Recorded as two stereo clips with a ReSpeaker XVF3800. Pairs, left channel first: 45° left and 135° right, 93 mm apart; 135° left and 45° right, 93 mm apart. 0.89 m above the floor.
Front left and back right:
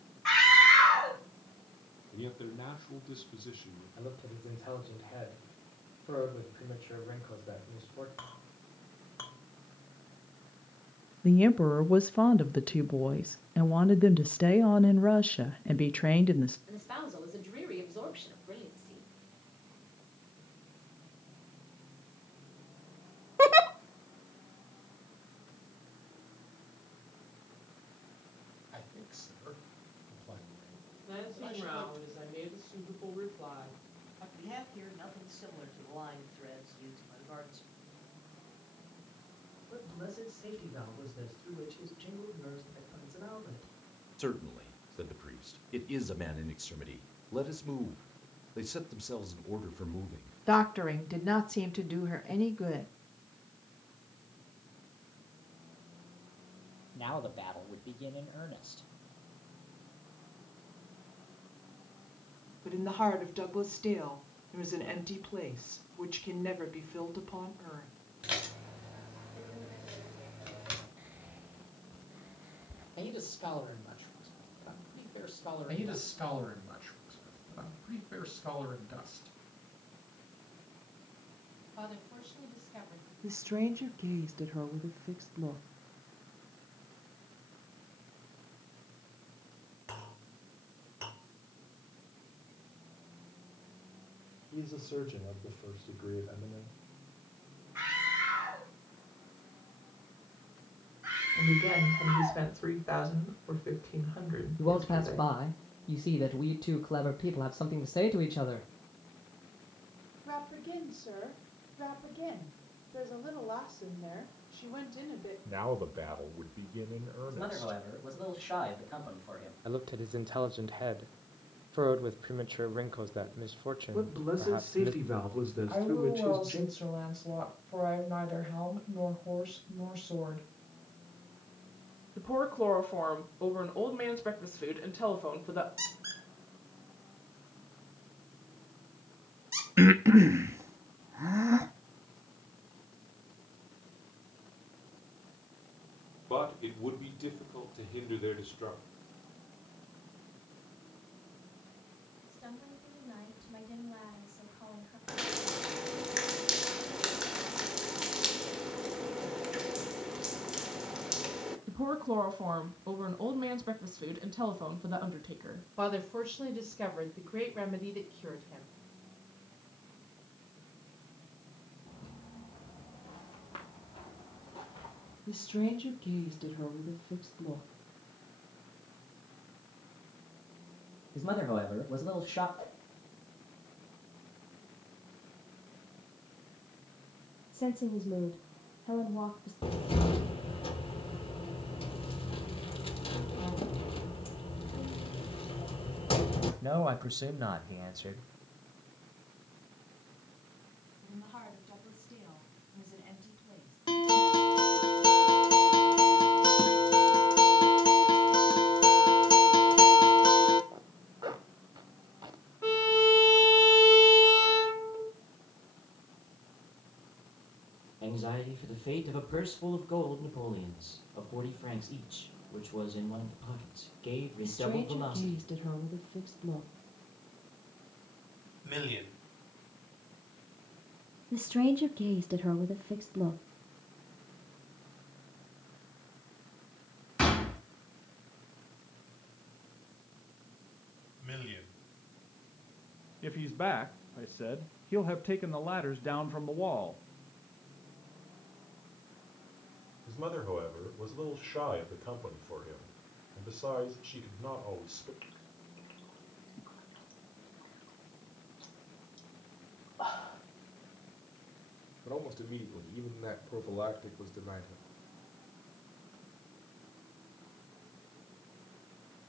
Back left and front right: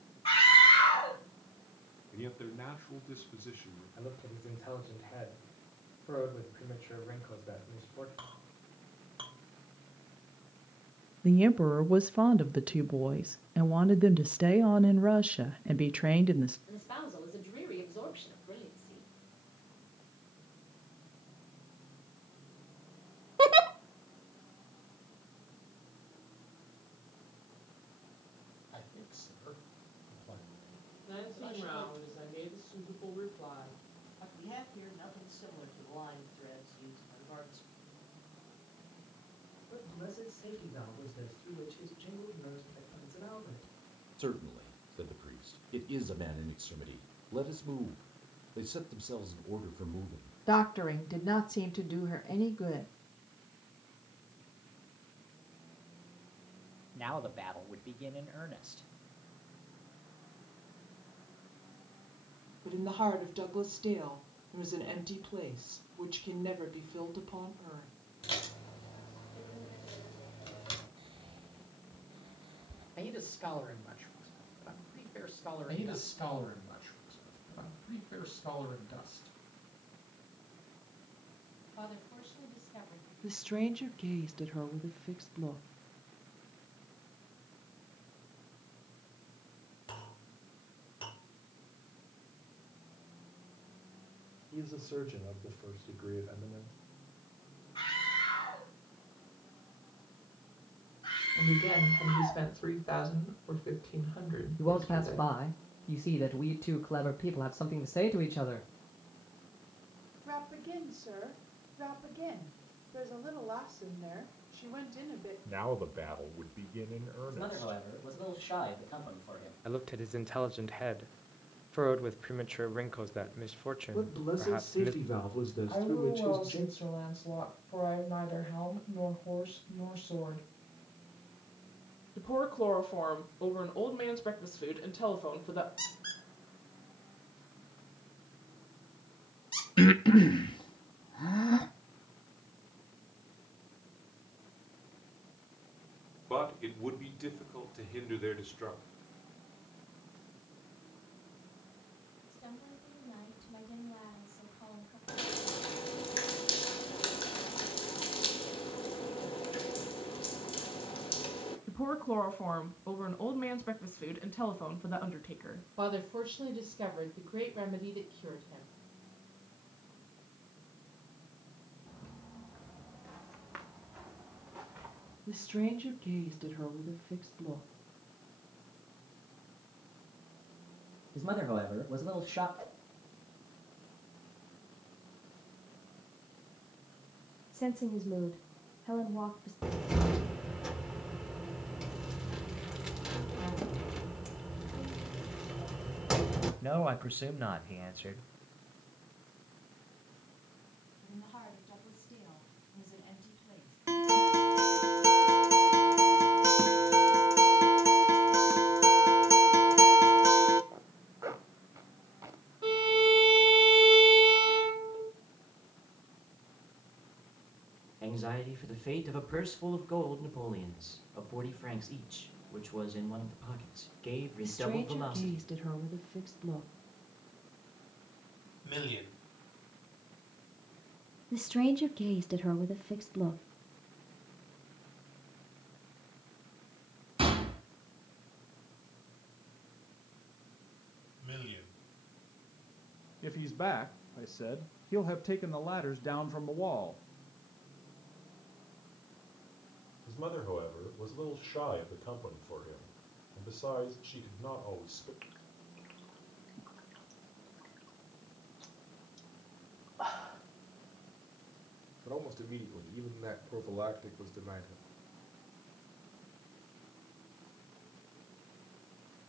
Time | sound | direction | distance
0.2 | a scream | 130° left | 4.5 m
2.1 | a man speaking | 70° left | 1.9 m
4.0 | a man speaking | 85° left | 2.5 m
8.2 | a clink | 15° right | 2.5 m
11.2 | a woman speaking | straight ahead | 0.5 m
16.7 | a woman speaking | 135° left | 3.5 m
23.4 | a giggle | 70° right | 0.7 m
28.7 | a man speaking | 130° left | 4.5 m
31.1 | a woman speaking | 140° left | 4 m
34.4 | a man speaking | 140° left | 5 m
39.7 | a man speaking | 130° left | 6 m
44.2 | a man speaking | 45° right | 1.2 m
50.5 | a woman speaking | 125° left | 1.3 m
57.0 | a man speaking | 35° left | 1.2 m
62.6 | a woman speaking | 30° right | 1.9 m
68.2 | dishes clattering | 150° left | 3.5 m
71.0 | whispering | 60° right | 1.1 m
73.0 | a man speaking | 60° left | 2.5 m
75.7 | a man speaking | 125° left | 5.5 m
81.8 | a woman speaking | 130° left | 4.5 m
83.2 | a woman speaking | 125° right | 0.8 m
89.9 | a clink | 160° left | 5 m
94.5 | a man speaking | 25° left | 3 m
97.8 | a scream | 150° left | 5 m
101.3 | a woman speaking | 110° left | 3.5 m
104.6 | a man speaking | 80° left | 0.9 m
110.2 | a woman speaking | 10° left | 3.5 m
115.5 | a man speaking | 100° right | 0.8 m
117.3 | a man speaking | 130° left | 5 m
119.7 | a man speaking | 125° right | 0.6 m
123.9 | a man speaking | 155° left | 2.0 m
125.7 | a woman speaking | 135° left | 4 m
132.2 | a woman speaking | 115° left | 1.9 m
135.8 | a squeak | 165° left | 2 m
139.8 | breathing | 165° left | 0.7 m
146.3 | a man speaking | 50° left | 2.5 m
152.3 | a woman speaking | 135° left | 5.5 m
155.1 | dripping | 145° left | 1.0 m
161.7 | a woman speaking | 160° right | 1.3 m
165.8 | a woman speaking | 40° right | 1.7 m
171.9 | footsteps | 75° left | 2.5 m
175.3 | a woman speaking | 30° left | 1.7 m
181.2 | a man speaking | 5° left | 1.4 m
182.6 | a whoosh | 30° left | 3 m
187.5 | a woman speaking | 50° left | 1.3 m
189.6 | a cupboard door | 40° left | 1.1 m
196.6 | a man speaking | 105° right | 0.9 m
201.0 | a woman speaking | 120° left | 5 m
203.9 | a guitar | 10° left | 0.6 m
210.7 | a zipper | 95° right | 0.9 m
212.6 | a violin | 15° right | 2 m
218.0 | a man speaking | 50° left | 2.5 m
224.4 | a woman speaking | 45° left | 2.5 m
228.6 | a man speaking | 165° left | 2.5 m
231.3 | a woman speaking | 125° right | 0.8 m
237.2 | a gunshot | 35° right | 2.5 m
241.2 | a man speaking | 30° right | 3 m
243.2 | a man speaking | 105° left | 0.7 m
250.1 | a man speaking | 145° left | 4 m
255.2 | a gasp | 45° left | 1.8 m
262.1 | a man speaking | 5° left | 1.9 m